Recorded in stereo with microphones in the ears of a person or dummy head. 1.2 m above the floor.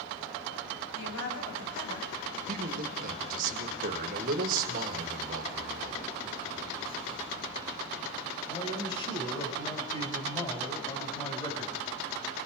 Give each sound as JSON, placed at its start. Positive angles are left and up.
{"t": 0.9, "sound": "a woman speaking", "side_deg": 85, "distance_m": 9.5}
{"t": 2.5, "sound": "a man speaking", "side_deg": -50, "distance_m": 2.0}
{"t": 8.5, "sound": "a man speaking", "side_deg": 30, "distance_m": 5.0}